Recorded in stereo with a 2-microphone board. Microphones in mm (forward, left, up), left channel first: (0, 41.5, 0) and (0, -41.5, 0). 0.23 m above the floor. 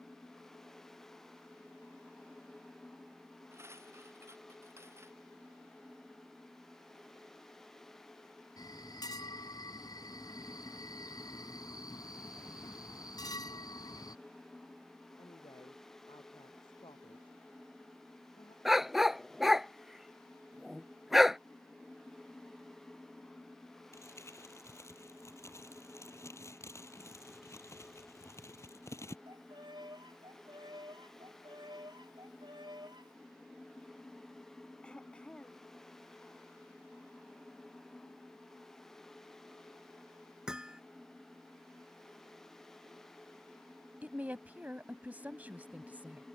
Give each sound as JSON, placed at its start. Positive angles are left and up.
{"t": 3.5, "sound": "cutlery clinking", "side_deg": -30}
{"t": 8.6, "sound": "a bell", "side_deg": 50}
{"t": 15.2, "sound": "a woman speaking", "side_deg": 80}
{"t": 18.6, "sound": "a dog barking", "side_deg": -5}
{"t": 23.9, "sound": "crumpling", "side_deg": 35}
{"t": 29.3, "sound": "a violin", "side_deg": -60}
{"t": 34.8, "sound": "throat clearing", "side_deg": 10}
{"t": 40.5, "sound": "hammering", "side_deg": -10}
{"t": 44.0, "sound": "a woman speaking", "side_deg": -20}